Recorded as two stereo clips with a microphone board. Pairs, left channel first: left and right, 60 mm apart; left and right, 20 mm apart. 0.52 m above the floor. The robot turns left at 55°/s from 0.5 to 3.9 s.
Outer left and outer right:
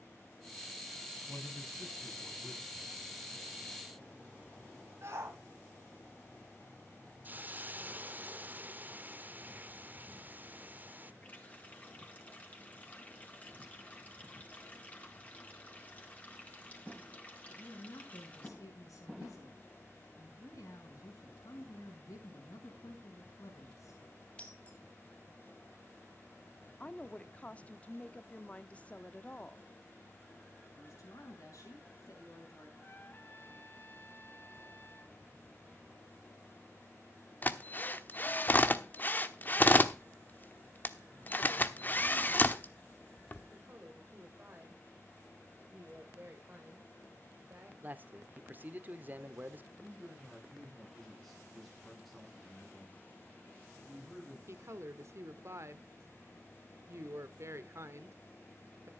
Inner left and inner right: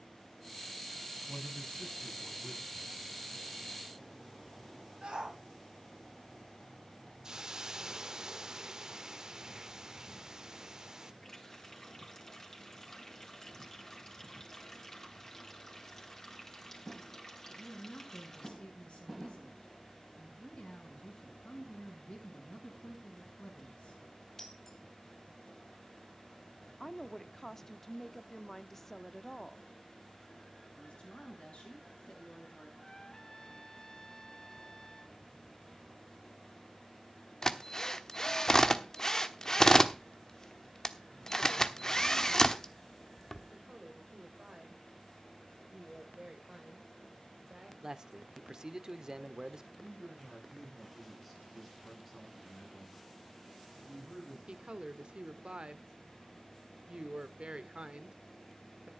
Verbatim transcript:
One hundred sixty for which? You're not going to escape me so easily. In three hours, we can find enough digging another place to recover this. I know what it cost you to make up your mind to sell it at all. What's wrong, Dashi? Say your word. Lastly, he proceeded to examine where this... He colored as he replied, "You were very kind.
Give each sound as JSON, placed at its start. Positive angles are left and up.
{"t": 1.3, "sound": "a man speaking", "azimuth_deg": 130, "distance_m": 4.5}
{"t": 5.0, "sound": "a shout", "side_deg": -50, "distance_m": 4.0}
{"t": 7.2, "sound": "a hiss", "side_deg": -30, "distance_m": 0.5}
{"t": 11.2, "sound": "a running tap", "side_deg": 25, "distance_m": 3.5}
{"t": 17.5, "sound": "a woman speaking", "side_deg": 75, "distance_m": 5.5}
{"t": 24.4, "sound": "breaking glass", "side_deg": 25, "distance_m": 2.5}
{"t": 26.8, "sound": "a woman speaking", "side_deg": 25, "distance_m": 0.6}
{"t": 30.8, "sound": "a woman speaking", "side_deg": 65, "distance_m": 7.5}
{"t": 32.8, "sound": "a trumpet", "side_deg": 40, "distance_m": 1.7}
{"t": 37.4, "sound": "a drill", "side_deg": 35, "distance_m": 1.1}
{"t": 43.5, "sound": "a woman speaking", "side_deg": -30, "distance_m": 3.0}
{"t": 47.8, "sound": "a man speaking", "side_deg": -35, "distance_m": 1.1}
{"t": 49.8, "sound": "a man speaking", "side_deg": 0, "distance_m": 6.5}
{"t": 54.5, "sound": "a woman speaking", "side_deg": -55, "distance_m": 1.1}